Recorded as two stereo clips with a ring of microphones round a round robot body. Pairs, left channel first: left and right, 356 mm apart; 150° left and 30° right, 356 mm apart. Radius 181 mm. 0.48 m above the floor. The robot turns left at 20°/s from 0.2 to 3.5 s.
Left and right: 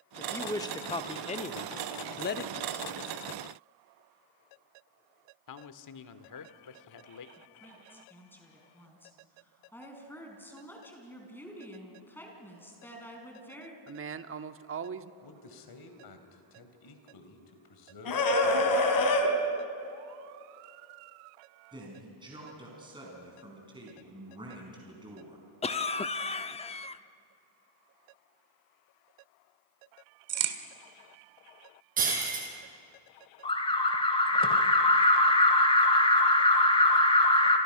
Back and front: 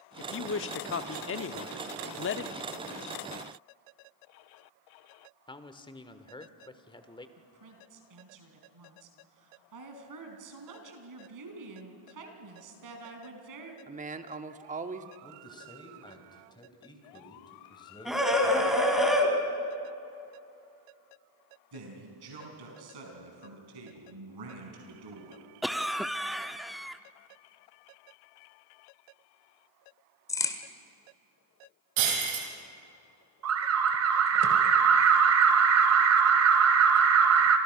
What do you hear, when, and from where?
0.2 s a woman speaking: 170° left, 0.8 m; by 2.5 s 125° left, 0.8 m
5.5 s a man speaking: 75° left, 1.4 m
7.4 s a woman speaking: 5° left, 4 m
13.9 s a man speaking: 85° right, 0.9 m
15.2 s a man speaking: 70° left, 3 m
18.1 s a scream: 60° left, 4 m
21.7 s a man speaking: 10° right, 4.5 m
25.6 s a cough: 60° left, 0.8 m
30.3 s a crack: 130° right, 1.6 m
32.0 s breaking glass: 20° right, 4.5 m
33.4 s an alarm: 15° left, 2 m